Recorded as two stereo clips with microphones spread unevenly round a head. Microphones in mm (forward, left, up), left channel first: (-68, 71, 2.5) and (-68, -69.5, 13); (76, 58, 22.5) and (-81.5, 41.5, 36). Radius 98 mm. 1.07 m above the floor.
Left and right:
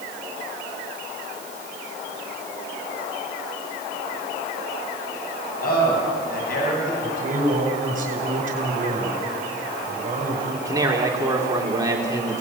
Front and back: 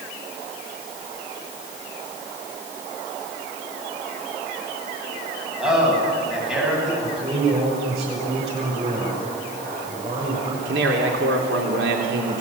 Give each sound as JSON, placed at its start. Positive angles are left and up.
{"t": 5.6, "sound": "a man speaking", "azimuth_deg": 100, "distance_m": 9.5}
{"t": 7.0, "sound": "a man speaking", "azimuth_deg": -115, "distance_m": 6.0}
{"t": 10.7, "sound": "a man speaking", "azimuth_deg": -155, "distance_m": 3.0}